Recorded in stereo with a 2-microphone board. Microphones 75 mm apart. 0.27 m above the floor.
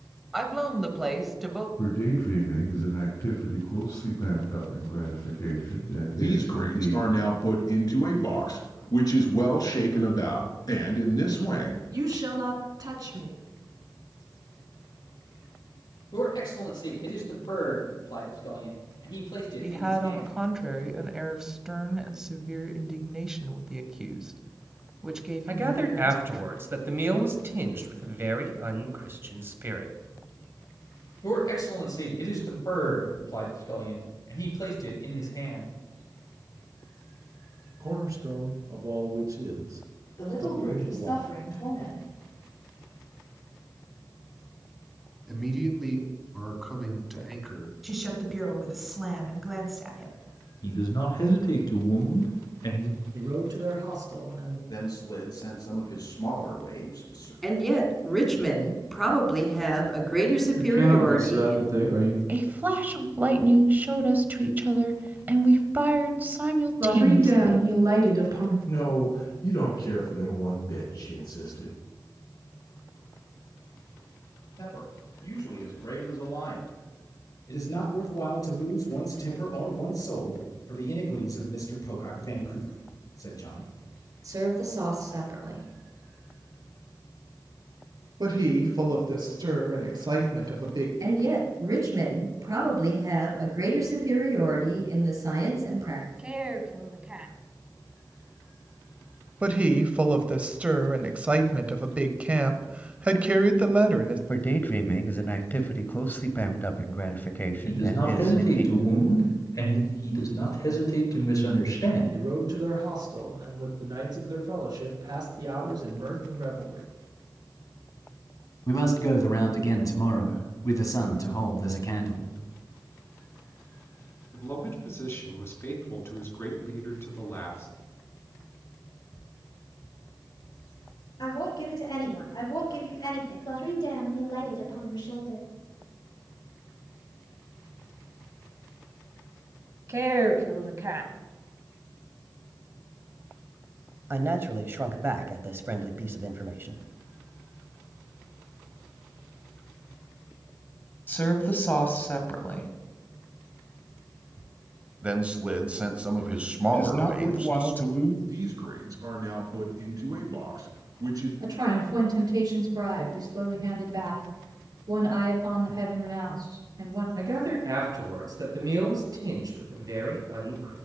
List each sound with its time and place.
0.3 s a woman speaking: 5° right (ahead or behind), 1.0 m
1.8 s a man speaking: 60° left (ahead or behind), 3 m
6.2 s a man speaking: 65° left (ahead or behind), 3 m
11.9 s a woman speaking: 60° right (ahead or behind), 3 m
16.1 s a man speaking: 80° left, 6 m
19.6 s a woman speaking: 5° right (ahead or behind), 1.1 m
25.5 s a man speaking: 35° right (ahead or behind), 1.4 m
31.2 s a man speaking: 55° left (ahead or behind), 5 m
37.8 s a man speaking: 55° right (ahead or behind), 2.5 m
40.2 s a woman speaking: 55° left (ahead or behind), 4.5 m
45.3 s a man speaking: centre (ahead or behind), 2.5 m
47.8 s a woman speaking: centre (ahead or behind), 2.5 m
50.6 s a man speaking: 70° left (ahead or behind), 3 m
53.1 s a man speaking: 65° right (ahead or behind), 4 m
54.7 s a man speaking: 65° left (ahead or behind), 5 m
57.4 s a woman speaking: centre (ahead or behind), 2.5 m
60.6 s a man speaking: 50° right (ahead or behind), 3.5 m
62.3 s a woman speaking: 25° right (ahead or behind), 1.1 m
66.8 s a woman speaking: 55° right (ahead or behind), 4.5 m
68.7 s a man speaking: 65° left (ahead or behind), 4 m
74.6 s a man speaking: 65° left (ahead or behind), 6 m
77.5 s a man speaking: 55° left (ahead or behind), 5 m
84.2 s a woman speaking: 50° right (ahead or behind), 4 m
88.2 s a woman speaking: 75° right (ahead or behind), 4.5 m
91.0 s a woman speaking: 50° right (ahead or behind), 4 m
96.2 s a woman speaking: 15° right (ahead or behind), 1.6 m
99.4 s a woman speaking: 20° right (ahead or behind), 0.9 m
104.3 s a man speaking: 25° left (ahead or behind), 1.1 m
107.6 s a man speaking: 55° left (ahead or behind), 5 m
112.1 s a man speaking: 70° right (ahead or behind), 4.5 m
118.7 s a man speaking: 50° left (ahead or behind), 2 m
124.3 s a man speaking: 35° left (ahead or behind), 3 m
131.2 s a woman speaking: 75° left (ahead or behind), 5.5 m
133.4 s a woman speaking: 80° left, 6 m
139.9 s a woman speaking: 40° right (ahead or behind), 1.8 m
144.1 s a man speaking: 35° right (ahead or behind), 1.1 m
151.1 s a woman speaking: 25° left (ahead or behind), 1.7 m
155.0 s a man speaking: 15° right (ahead or behind), 1.4 m
156.7 s a man speaking: 25° left (ahead or behind), 1.3 m
158.2 s a man speaking: 60° right (ahead or behind), 3.5 m
161.4 s a woman speaking: 65° right (ahead or behind), 5.5 m
167.2 s a man speaking: 60° right (ahead or behind), 5 m